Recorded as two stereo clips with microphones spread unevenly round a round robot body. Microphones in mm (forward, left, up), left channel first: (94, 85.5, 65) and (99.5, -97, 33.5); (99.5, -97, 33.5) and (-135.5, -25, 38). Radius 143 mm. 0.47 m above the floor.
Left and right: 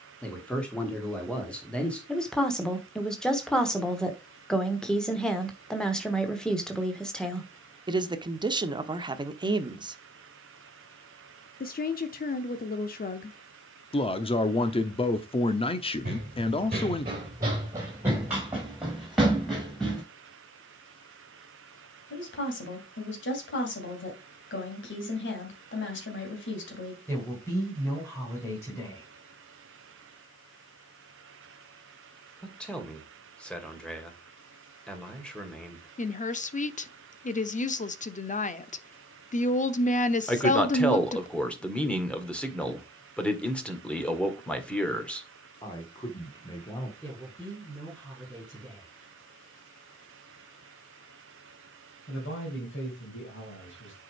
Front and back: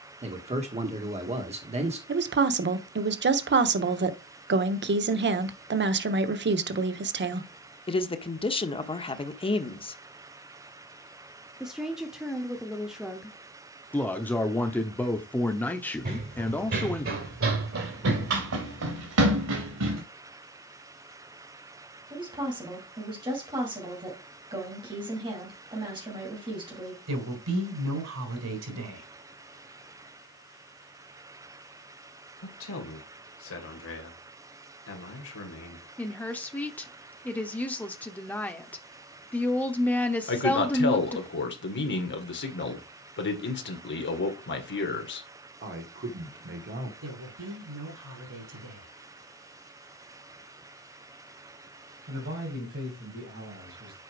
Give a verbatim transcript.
They would first wonder who I was, then It was possible, it was just possible that, going keys in hand, the master might refuse to believe his tale. It is the condition of our having aims. The stranger turned with a little shrug. Slugs are wanted both for night shooting and also in... It was possible, it was just possible that, going keys in hand, the master might refuse to believe. There will be no holiday today. But tell me, said Andrea, am I to remain? In her suite, it is useless to deny it. The old man is I could not tell, of course, the meaning of the signal, but it instantly awoke my fears. I couldn't make out. There will be no holiday today. An abiding faith in the Allies was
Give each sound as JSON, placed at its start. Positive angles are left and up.
{"t": 0.2, "sound": "a man speaking", "azimuth_deg": -170, "distance_m": 1.4}
{"t": 2.1, "sound": "a woman speaking", "azimuth_deg": -175, "distance_m": 1.0}
{"t": 7.9, "sound": "a man speaking", "azimuth_deg": -65, "distance_m": 1.1}
{"t": 11.6, "sound": "a woman speaking", "azimuth_deg": 75, "distance_m": 0.9}
{"t": 13.9, "sound": "a man speaking", "azimuth_deg": 55, "distance_m": 0.8}
{"t": 16.1, "sound": "running footsteps", "azimuth_deg": -145, "distance_m": 1.5}
{"t": 22.1, "sound": "a woman speaking", "azimuth_deg": 90, "distance_m": 3.0}
{"t": 27.1, "sound": "a woman speaking", "azimuth_deg": 170, "distance_m": 4.0}
{"t": 32.4, "sound": "a man speaking", "azimuth_deg": 5, "distance_m": 2.5}
{"t": 36.0, "sound": "a woman speaking", "azimuth_deg": 60, "distance_m": 0.9}
{"t": 40.3, "sound": "a man speaking", "azimuth_deg": 0, "distance_m": 2.0}
{"t": 45.6, "sound": "a man speaking", "azimuth_deg": 160, "distance_m": 1.3}
{"t": 47.0, "sound": "a woman speaking", "azimuth_deg": 175, "distance_m": 5.0}
{"t": 52.1, "sound": "a man speaking", "azimuth_deg": 125, "distance_m": 3.5}